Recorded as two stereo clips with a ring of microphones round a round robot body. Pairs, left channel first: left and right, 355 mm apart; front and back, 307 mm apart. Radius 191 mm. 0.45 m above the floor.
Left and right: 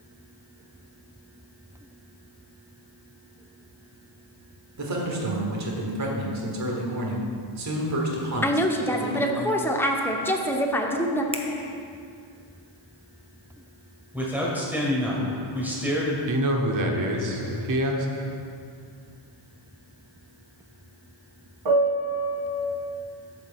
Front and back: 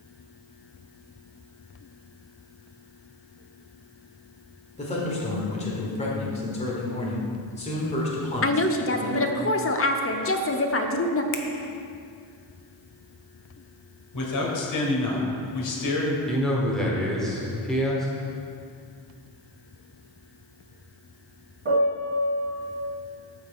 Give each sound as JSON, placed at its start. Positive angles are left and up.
{"t": 4.8, "sound": "a man speaking", "azimuth_deg": -65, "distance_m": 1.7}
{"t": 8.4, "sound": "a woman speaking", "azimuth_deg": 10, "distance_m": 0.9}
{"t": 11.3, "sound": "a finger snap", "azimuth_deg": -25, "distance_m": 0.6}
{"t": 14.1, "sound": "a man speaking", "azimuth_deg": -5, "distance_m": 2.0}
{"t": 16.3, "sound": "a man speaking", "azimuth_deg": -90, "distance_m": 1.1}
{"t": 21.6, "sound": "a piano", "azimuth_deg": -120, "distance_m": 1.9}